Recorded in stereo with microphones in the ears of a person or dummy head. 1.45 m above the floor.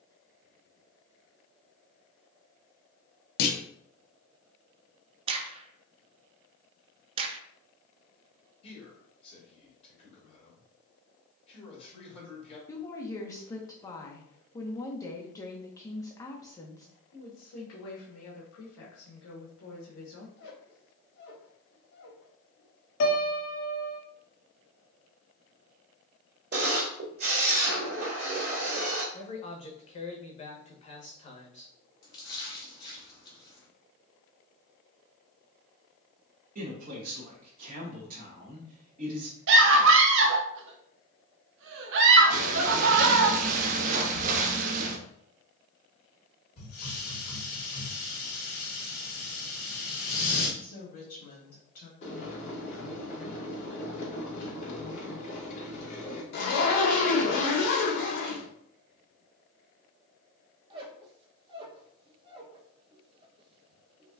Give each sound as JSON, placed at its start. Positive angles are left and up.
{"t": 3.4, "sound": "a clunk", "side_deg": 55, "distance_m": 0.6}
{"t": 5.3, "sound": "a crack", "side_deg": -30, "distance_m": 0.6}
{"t": 8.6, "sound": "a man speaking", "side_deg": 35, "distance_m": 2.5}
{"t": 12.7, "sound": "a woman speaking", "side_deg": 15, "distance_m": 0.7}
{"t": 17.1, "sound": "a woman speaking", "side_deg": 70, "distance_m": 1.2}
{"t": 20.4, "sound": "a squeak", "side_deg": 65, "distance_m": 1.6}
{"t": 23.0, "sound": "a piano", "side_deg": 65, "distance_m": 0.9}
{"t": 26.5, "sound": "a camera shutter", "side_deg": -55, "distance_m": 2.0}
{"t": 29.1, "sound": "a man speaking", "side_deg": 35, "distance_m": 1.1}
{"t": 32.0, "sound": "a splash", "side_deg": 25, "distance_m": 2.0}
{"t": 36.5, "sound": "a man speaking", "side_deg": -45, "distance_m": 1.6}
{"t": 39.5, "sound": "a scream", "side_deg": -70, "distance_m": 0.8}
{"t": 42.3, "sound": "breathing", "side_deg": -45, "distance_m": 0.8}
{"t": 46.6, "sound": "a hiss", "side_deg": 50, "distance_m": 2.5}
{"t": 50.6, "sound": "a woman speaking", "side_deg": 45, "distance_m": 1.2}
{"t": 52.0, "sound": "boiling", "side_deg": 45, "distance_m": 2.0}
{"t": 56.3, "sound": "a zipper", "side_deg": 55, "distance_m": 0.9}
{"t": 60.7, "sound": "a squeak", "side_deg": -25, "distance_m": 1.0}